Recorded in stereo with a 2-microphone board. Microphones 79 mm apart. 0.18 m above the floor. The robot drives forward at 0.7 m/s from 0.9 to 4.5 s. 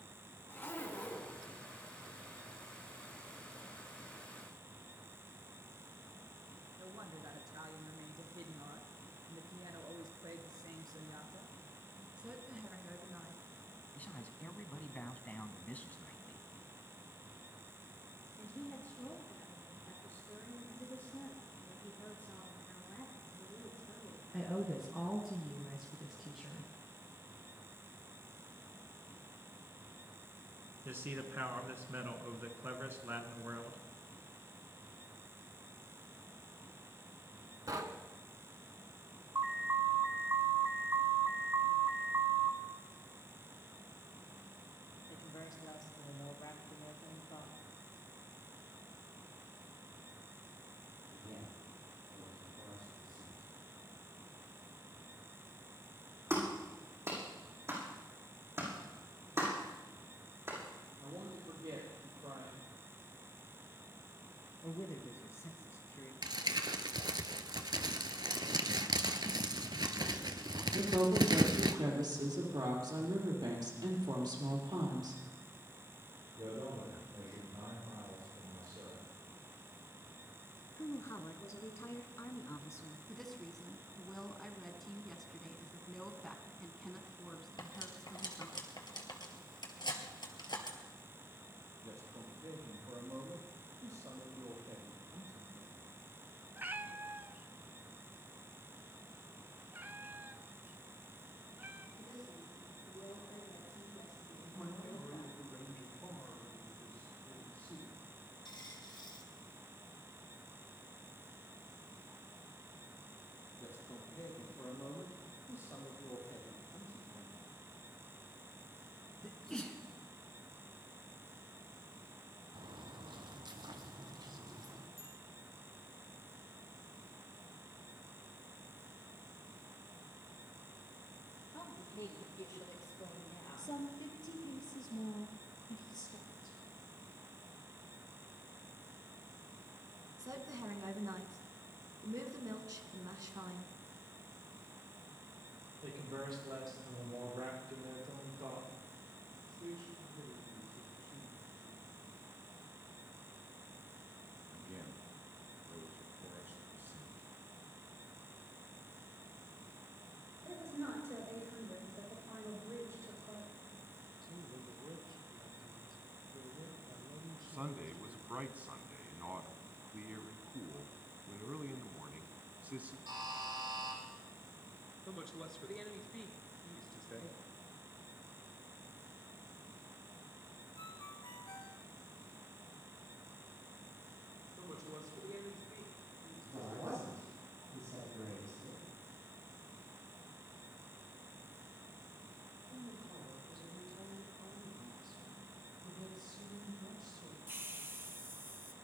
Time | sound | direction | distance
0.5 | a zipper | 30° left (ahead or behind) | 2 m
6.8 | a woman speaking | 60° right (ahead or behind) | 1.9 m
12.2 | a woman speaking | 15° right (ahead or behind) | 2.5 m
13.9 | a man speaking | 25° left (ahead or behind) | 1.0 m
18.4 | a woman speaking | 25° left (ahead or behind) | 3.5 m
24.3 | a woman speaking | 5° right (ahead or behind) | 2 m
30.9 | a man speaking | 30° right (ahead or behind) | 1.8 m
37.7 | knocking | 50° right (ahead or behind) | 1.4 m
39.4 | an alarm | 40° right (ahead or behind) | 1.4 m
45.1 | a man speaking | 60° left (ahead or behind) | 4 m
51.1 | a man speaking | 80° right | 6 m
56.3 | a clap | 35° right (ahead or behind) | 7 m
61.0 | a man speaking | 60° right (ahead or behind) | 4.5 m
64.6 | a man speaking | 35° left (ahead or behind) | 2.5 m
66.2 | crumpling | 65° right (ahead or behind) | 1.1 m
70.7 | a woman speaking | 65° right (ahead or behind) | 4.5 m
76.4 | a man speaking | 55° right (ahead or behind) | 7.5 m
80.8 | a woman speaking | 40° left (ahead or behind) | 1.4 m
83.1 | a woman speaking | 5° left (ahead or behind) | 1.5 m
87.6 | cutlery clinking | 70° left (ahead or behind) | 2 m
91.8 | a man speaking | 50° right (ahead or behind) | 4 m
96.5 | a cat meowing | 25° right (ahead or behind) | 0.6 m
102.0 | a woman speaking | 60° left (ahead or behind) | 6 m
104.4 | a man speaking | 20° left (ahead or behind) | 7.5 m
108.5 | a dropped coin | 70° left (ahead or behind) | 2.5 m
113.6 | a man speaking | 35° left (ahead or behind) | 5.5 m
119.2 | a sneeze | 10° left (ahead or behind) | 2 m
122.5 | footsteps | 85° right | 1.2 m
125.0 | a bicycle bell | 45° left (ahead or behind) | 4 m
131.5 | a woman speaking | 40° left (ahead or behind) | 3.5 m
133.6 | a woman speaking | 70° left (ahead or behind) | 3.5 m
140.2 | a woman speaking | 50° right (ahead or behind) | 2.0 m
145.8 | a man speaking | 65° right (ahead or behind) | 5.5 m
149.4 | a man speaking | 75° right (ahead or behind) | 5 m
154.5 | a man speaking | 30° right (ahead or behind) | 2 m
160.4 | a woman speaking | 40° right (ahead or behind) | 6.5 m
164.2 | a man speaking | 65° right (ahead or behind) | 3 m
167.4 | a man speaking | 20° right (ahead or behind) | 1.1 m
173.1 | a buzzer | 80° right | 8 m
175.1 | a woman speaking | 10° left (ahead or behind) | 2.5 m
180.8 | a ringtone | 65° left (ahead or behind) | 4 m
184.6 | a woman speaking | 50° right (ahead or behind) | 6.5 m
186.5 | a man speaking | 40° right (ahead or behind) | 9 m
192.7 | a woman speaking | 80° right | 7 m
197.5 | a hiss | 30° right (ahead or behind) | 0.7 m